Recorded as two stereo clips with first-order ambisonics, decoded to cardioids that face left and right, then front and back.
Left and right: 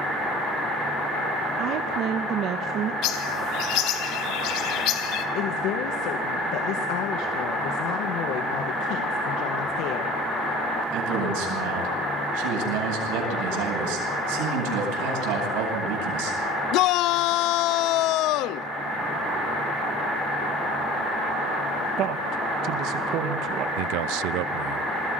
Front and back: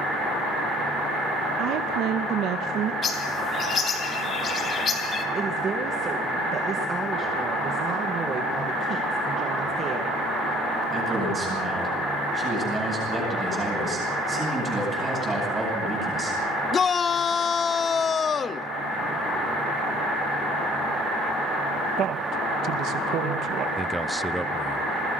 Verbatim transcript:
I planned the match from the... It is very certain that this Irish girl was not annoyed by the kinks in John's hair. Ethelred smiled. She was now as collected as Iris, seeming to have cast off all her weakness. Goal! But, to disappoint you, I think I'll sit up now.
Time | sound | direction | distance
1.6 | a woman speaking | 135° right | 1.3 m
3.0 | a bird | 65° left | 3 m
5.3 | a woman speaking | 115° left | 1.8 m
10.9 | a man speaking | 100° right | 10 m
16.7 | a shout | 65° left | 0.6 m
22.0 | a woman speaking | 130° right | 2 m
23.8 | a man speaking | 95° right | 0.6 m